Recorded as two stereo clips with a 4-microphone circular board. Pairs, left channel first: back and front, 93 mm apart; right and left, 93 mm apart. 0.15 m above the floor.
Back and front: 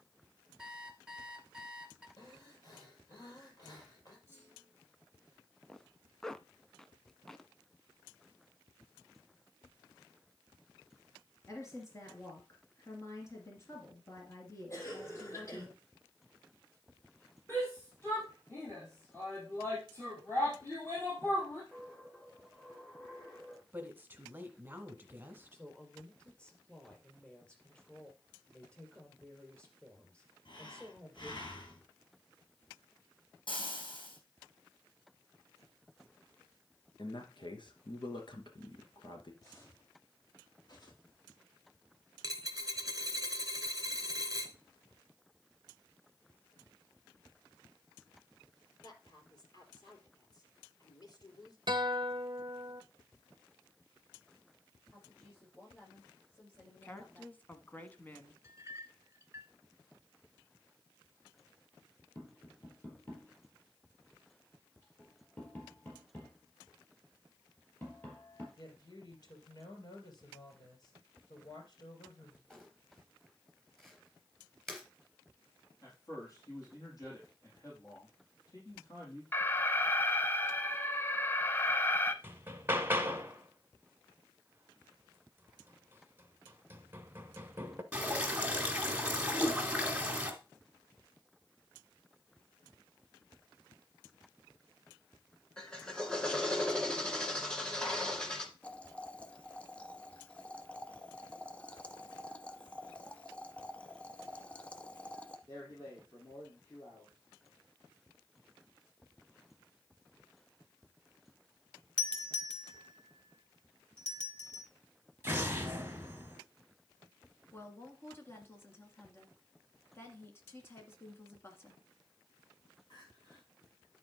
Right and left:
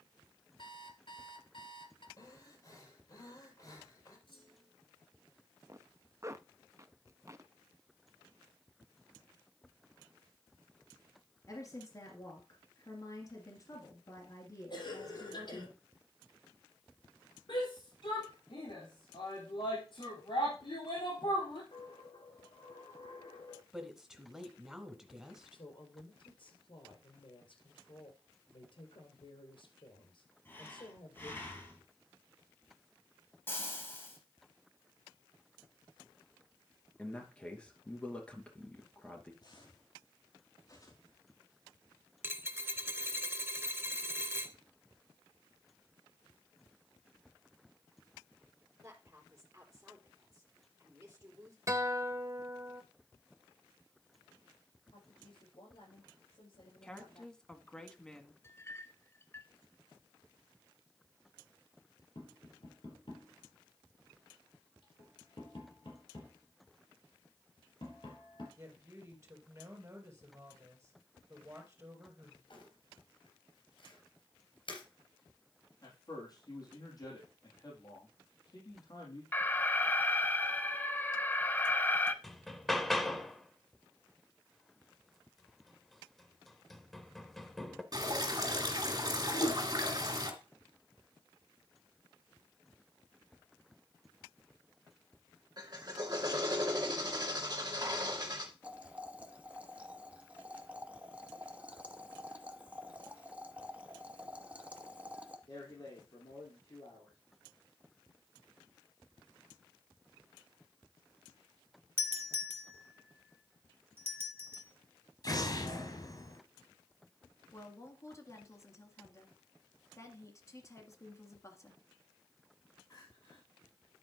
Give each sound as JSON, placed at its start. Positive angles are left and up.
{"t": 0.6, "sound": "an alarm clock", "azimuth_deg": -80, "distance_m": 1.4}
{"t": 2.2, "sound": "breathing", "azimuth_deg": -135, "distance_m": 5.0}
{"t": 4.3, "sound": "a clunk", "azimuth_deg": -115, "distance_m": 6.5}
{"t": 5.7, "sound": "a zipper", "azimuth_deg": 100, "distance_m": 0.6}
{"t": 11.5, "sound": "a woman speaking", "azimuth_deg": -130, "distance_m": 2.5}
{"t": 14.7, "sound": "a cough", "azimuth_deg": -120, "distance_m": 6.5}
{"t": 17.5, "sound": "a shout", "azimuth_deg": -115, "distance_m": 4.5}
{"t": 21.7, "sound": "a dropped coin", "azimuth_deg": -105, "distance_m": 3.5}
{"t": 23.7, "sound": "a woman speaking", "azimuth_deg": 15, "distance_m": 1.4}
{"t": 25.5, "sound": "a woman speaking", "azimuth_deg": -105, "distance_m": 3.0}
{"t": 30.4, "sound": "breathing", "azimuth_deg": -155, "distance_m": 4.0}
{"t": 33.5, "sound": "frying", "azimuth_deg": -155, "distance_m": 4.0}
{"t": 37.0, "sound": "a man speaking", "azimuth_deg": -170, "distance_m": 2.5}
{"t": 39.4, "sound": "footsteps", "azimuth_deg": -125, "distance_m": 5.0}
{"t": 42.2, "sound": "a dropped coin", "azimuth_deg": 35, "distance_m": 0.9}
{"t": 48.8, "sound": "a woman speaking", "azimuth_deg": 145, "distance_m": 3.5}
{"t": 51.7, "sound": "a guitar", "azimuth_deg": 35, "distance_m": 0.7}
{"t": 54.9, "sound": "a woman speaking", "azimuth_deg": -110, "distance_m": 7.5}
{"t": 56.8, "sound": "a woman speaking", "azimuth_deg": -160, "distance_m": 1.1}
{"t": 58.4, "sound": "a clink", "azimuth_deg": -45, "distance_m": 0.9}
{"t": 62.1, "sound": "tapping", "azimuth_deg": -110, "distance_m": 4.0}
{"t": 68.6, "sound": "a woman speaking", "azimuth_deg": 145, "distance_m": 4.0}
{"t": 72.5, "sound": "crumpling", "azimuth_deg": -95, "distance_m": 3.5}
{"t": 75.8, "sound": "a man speaking", "azimuth_deg": -135, "distance_m": 4.5}
{"t": 79.3, "sound": "an alarm", "azimuth_deg": -140, "distance_m": 0.8}
{"t": 82.2, "sound": "hammering", "azimuth_deg": -5, "distance_m": 1.1}
{"t": 87.9, "sound": "dripping", "azimuth_deg": 70, "distance_m": 2.5}
{"t": 89.3, "sound": "a whoosh", "azimuth_deg": -95, "distance_m": 7.0}
{"t": 95.6, "sound": "a drill", "azimuth_deg": 100, "distance_m": 1.8}
{"t": 98.6, "sound": "boiling", "azimuth_deg": 135, "distance_m": 0.9}
{"t": 105.5, "sound": "a man speaking", "azimuth_deg": -120, "distance_m": 4.5}
{"t": 112.0, "sound": "a doorbell", "azimuth_deg": 115, "distance_m": 1.7}
{"t": 115.2, "sound": "an explosion", "azimuth_deg": -65, "distance_m": 1.3}
{"t": 117.5, "sound": "a woman speaking", "azimuth_deg": -130, "distance_m": 1.8}
{"t": 122.9, "sound": "crying", "azimuth_deg": -140, "distance_m": 5.0}